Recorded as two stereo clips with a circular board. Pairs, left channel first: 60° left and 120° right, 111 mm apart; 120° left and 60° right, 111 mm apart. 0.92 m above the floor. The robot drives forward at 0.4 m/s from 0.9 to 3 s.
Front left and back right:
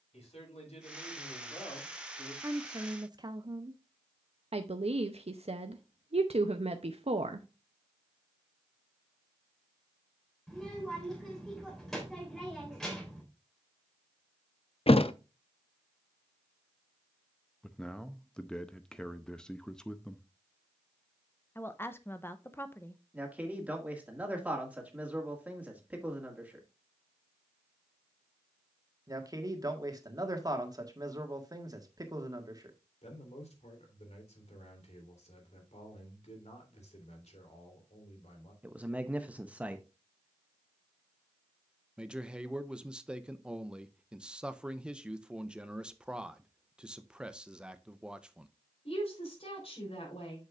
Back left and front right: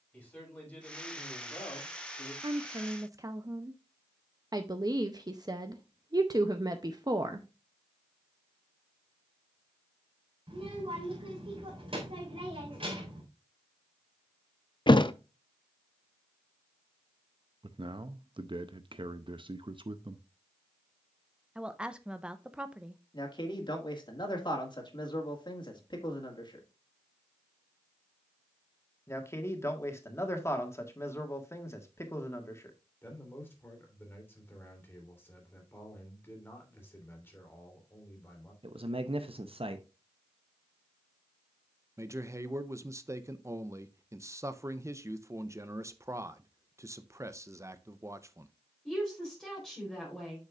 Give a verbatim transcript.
He certainly did amazingly well. Answer me, Miss Calhoun. I believe, he said, you two have met before. But now the dead had carried their secrets with them. I will ask him about the property. Now, Katie, don't waste another thought on such miserable things as pickles and undershirt. Now, Katie, don't waste another thought on such miserable things as pickles and undershirt. Then the most part of the Knights of the Round Table said that Balin did not this adventure all only by much. It was a magnificent sight. Major Hayward was mistaken only in suffering his youthful and generous pride to suppress his active watchfulness. Use the statue that way.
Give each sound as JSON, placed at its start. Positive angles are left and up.
{"t": 0.1, "sound": "a man speaking", "azimuth_deg": 45, "distance_m": 6.0}
{"t": 2.4, "sound": "a woman speaking", "azimuth_deg": -65, "distance_m": 0.5}
{"t": 4.5, "sound": "a woman speaking", "azimuth_deg": -110, "distance_m": 0.6}
{"t": 10.5, "sound": "a child speaking", "azimuth_deg": -25, "distance_m": 3.5}
{"t": 14.9, "sound": "a thud", "azimuth_deg": 80, "distance_m": 0.5}
{"t": 17.6, "sound": "a man speaking", "azimuth_deg": -25, "distance_m": 0.6}
{"t": 21.6, "sound": "a woman speaking", "azimuth_deg": 10, "distance_m": 0.6}
{"t": 23.1, "sound": "a man speaking", "azimuth_deg": 165, "distance_m": 1.9}
{"t": 29.1, "sound": "a man speaking", "azimuth_deg": -175, "distance_m": 1.6}
{"t": 33.0, "sound": "a man speaking", "azimuth_deg": 50, "distance_m": 3.0}
{"t": 38.6, "sound": "a man speaking", "azimuth_deg": -45, "distance_m": 0.8}
{"t": 42.0, "sound": "a man speaking", "azimuth_deg": -50, "distance_m": 0.6}
{"t": 48.9, "sound": "a woman speaking", "azimuth_deg": 35, "distance_m": 3.5}